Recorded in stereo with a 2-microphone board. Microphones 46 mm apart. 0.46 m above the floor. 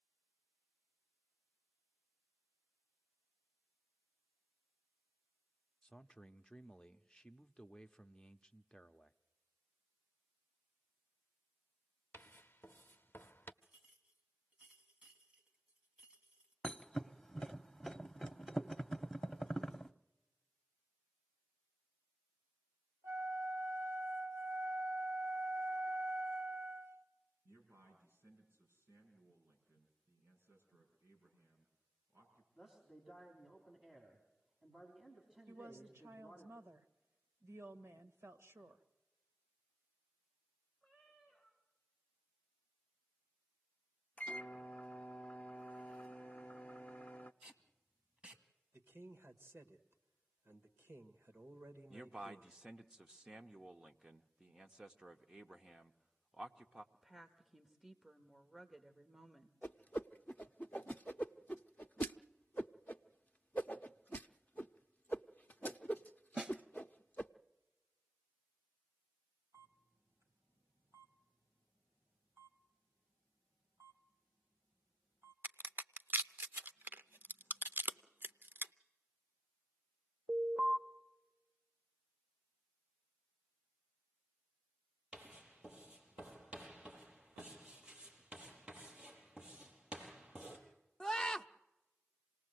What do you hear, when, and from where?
5.8 s a man speaking: 20° left (ahead or behind), 0.7 m
12.1 s writing: 45° left (ahead or behind), 0.6 m
13.6 s a clink: 20° right (ahead or behind), 3 m
16.6 s a thud: 15° left (ahead or behind), 0.7 m
23.0 s a flute: 75° right (ahead or behind), 1.2 m
27.4 s a man speaking: 45° right (ahead or behind), 6 m
32.6 s a man speaking: 5° right (ahead or behind), 4 m
35.5 s a woman speaking: 65° right (ahead or behind), 1.5 m
40.8 s a cat meowing: 5° left (ahead or behind), 9.5 m
44.2 s a microwave: 30° left (ahead or behind), 0.6 m
47.4 s tape being pulled: 20° right (ahead or behind), 1.7 m
48.7 s a man speaking: 55° right (ahead or behind), 1.6 m
51.9 s a man speaking: 20° right (ahead or behind), 0.9 m
56.9 s a woman speaking: 10° right (ahead or behind), 1.1 m
59.6 s a whoosh: 35° left (ahead or behind), 0.5 m
66.4 s a snare drum: 15° right (ahead or behind), 1.4 m
69.5 s a camera shutter: 60° right (ahead or behind), 2 m
75.4 s a crack: 45° right (ahead or behind), 0.6 m
80.3 s an alarm: 45° right (ahead or behind), 2.0 m
85.1 s writing: 20° right (ahead or behind), 5 m
91.0 s a scream: 15° left (ahead or behind), 0.7 m